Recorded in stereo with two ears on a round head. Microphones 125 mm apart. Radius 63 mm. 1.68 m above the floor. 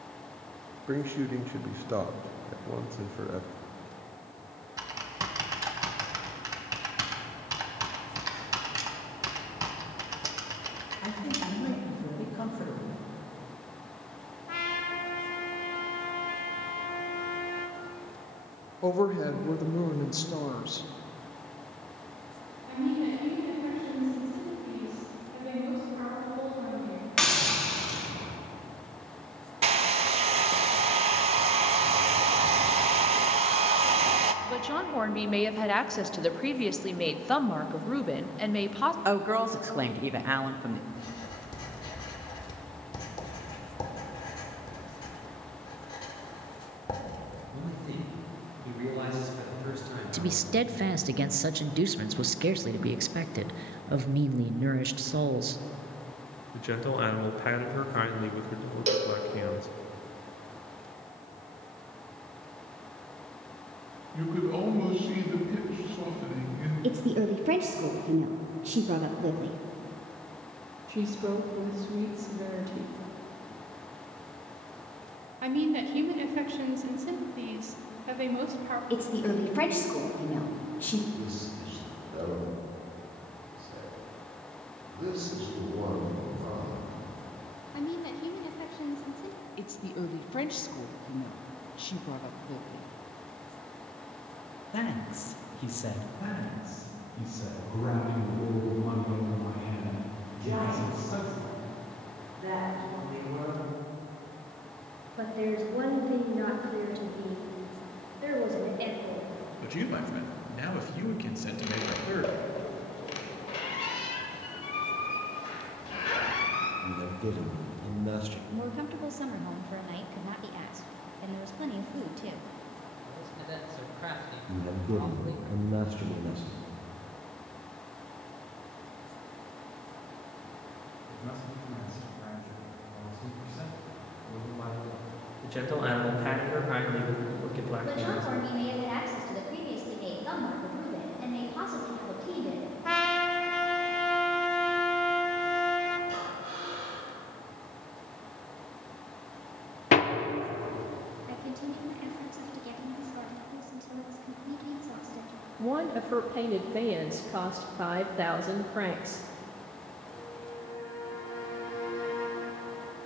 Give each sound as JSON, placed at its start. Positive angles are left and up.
{"t": 0.9, "sound": "a man speaking", "side_deg": -15, "distance_m": 0.7}
{"t": 4.8, "sound": "typing on a keyboard", "side_deg": -25, "distance_m": 1.2}
{"t": 11.0, "sound": "a man speaking", "side_deg": 35, "distance_m": 2.5}
{"t": 14.5, "sound": "a trumpet", "side_deg": 65, "distance_m": 1.1}
{"t": 18.8, "sound": "a woman speaking", "side_deg": 25, "distance_m": 0.8}
{"t": 22.7, "sound": "a woman speaking", "side_deg": -50, "distance_m": 3.5}
{"t": 27.2, "sound": "a hiss", "side_deg": 5, "distance_m": 2.0}
{"t": 29.6, "sound": "a hair dryer", "side_deg": -45, "distance_m": 0.6}
{"t": 34.4, "sound": "a woman speaking", "side_deg": 0, "distance_m": 0.7}
{"t": 39.0, "sound": "a woman speaking", "side_deg": -20, "distance_m": 0.8}
{"t": 40.9, "sound": "writing", "side_deg": 35, "distance_m": 1.8}
{"t": 47.5, "sound": "a man speaking", "side_deg": -80, "distance_m": 2.0}
{"t": 50.1, "sound": "a man speaking", "side_deg": -80, "distance_m": 0.5}
{"t": 56.5, "sound": "a man speaking", "side_deg": 75, "distance_m": 0.9}
{"t": 58.9, "sound": "a cowbell", "side_deg": -55, "distance_m": 1.6}
{"t": 64.1, "sound": "a man speaking", "side_deg": -10, "distance_m": 3.0}
{"t": 66.8, "sound": "a woman speaking", "side_deg": -55, "distance_m": 0.7}
{"t": 70.9, "sound": "a woman speaking", "side_deg": -20, "distance_m": 1.0}
{"t": 75.4, "sound": "a woman speaking", "side_deg": -55, "distance_m": 1.1}
{"t": 78.9, "sound": "a woman speaking", "side_deg": 15, "distance_m": 1.8}
{"t": 81.1, "sound": "a man speaking", "side_deg": -45, "distance_m": 4.0}
{"t": 87.7, "sound": "a woman speaking", "side_deg": 30, "distance_m": 0.7}
{"t": 89.6, "sound": "a woman speaking", "side_deg": 40, "distance_m": 0.7}
{"t": 94.7, "sound": "a man speaking", "side_deg": 45, "distance_m": 1.1}
{"t": 96.2, "sound": "a man speaking", "side_deg": 35, "distance_m": 5.0}
{"t": 100.3, "sound": "a woman speaking", "side_deg": -80, "distance_m": 5.0}
{"t": 105.2, "sound": "a woman speaking", "side_deg": -65, "distance_m": 2.5}
{"t": 109.6, "sound": "a man speaking", "side_deg": 75, "distance_m": 1.3}
{"t": 111.6, "sound": "a squeak", "side_deg": 45, "distance_m": 1.8}
{"t": 116.8, "sound": "a man speaking", "side_deg": -45, "distance_m": 1.1}
{"t": 118.5, "sound": "a woman speaking", "side_deg": -40, "distance_m": 0.8}
{"t": 123.1, "sound": "a man speaking", "side_deg": -25, "distance_m": 1.7}
{"t": 124.5, "sound": "a man speaking", "side_deg": -40, "distance_m": 0.7}
{"t": 131.1, "sound": "a man speaking", "side_deg": 15, "distance_m": 2.0}
{"t": 135.4, "sound": "a man speaking", "side_deg": -5, "distance_m": 1.9}
{"t": 137.8, "sound": "a woman speaking", "side_deg": 0, "distance_m": 1.9}
{"t": 142.8, "sound": "a trumpet", "side_deg": 5, "distance_m": 1.1}
{"t": 146.1, "sound": "breathing", "side_deg": -55, "distance_m": 2.5}
{"t": 149.9, "sound": "hammering", "side_deg": 55, "distance_m": 0.9}
{"t": 151.3, "sound": "a woman speaking", "side_deg": -70, "distance_m": 2.0}
{"t": 155.6, "sound": "a woman speaking", "side_deg": -15, "distance_m": 0.6}
{"t": 160.1, "sound": "a violin", "side_deg": 25, "distance_m": 4.5}